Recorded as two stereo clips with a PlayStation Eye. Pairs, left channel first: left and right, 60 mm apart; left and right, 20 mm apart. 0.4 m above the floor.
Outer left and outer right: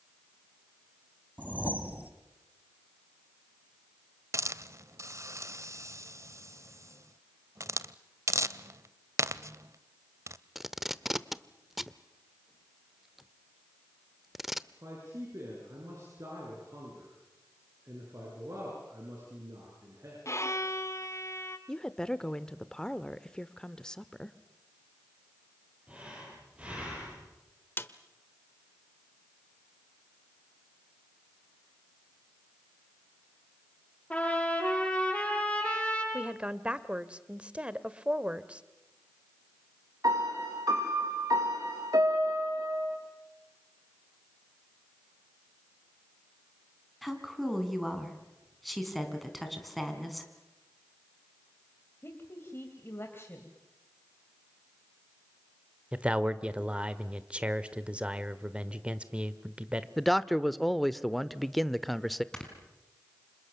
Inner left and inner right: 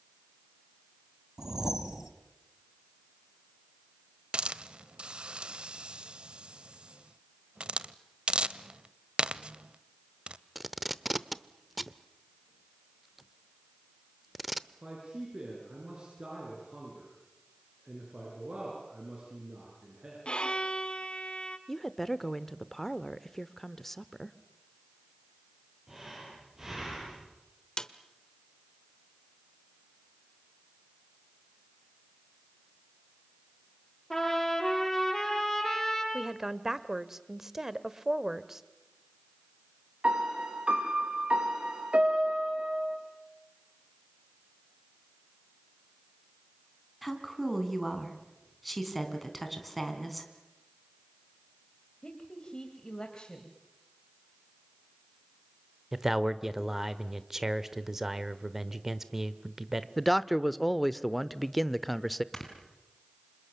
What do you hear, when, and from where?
1.4 s a whoosh: 25° right (ahead or behind), 1.9 m
4.3 s a hiss: 60° right (ahead or behind), 0.8 m
10.6 s tape being pulled: 5° right (ahead or behind), 0.7 m
14.8 s a man speaking: 60° right (ahead or behind), 7.5 m
20.2 s a violin: 55° left (ahead or behind), 1.7 m
21.7 s a woman speaking: 10° left (ahead or behind), 0.8 m
25.9 s breathing: 20° right (ahead or behind), 10 m
27.8 s a snare drum: 35° left (ahead or behind), 1.3 m
34.1 s a trumpet: 20° left (ahead or behind), 8.5 m
36.1 s a woman speaking: 20° right (ahead or behind), 1.2 m
40.0 s a piano: 90° right, 6 m
47.0 s a woman speaking: centre (ahead or behind), 4 m
52.0 s a woman speaking: 40° left (ahead or behind), 2.5 m
55.9 s a man speaking: 20° right (ahead or behind), 1.3 m
60.0 s a man speaking: centre (ahead or behind), 0.8 m
62.3 s snoring: 10° left (ahead or behind), 4.5 m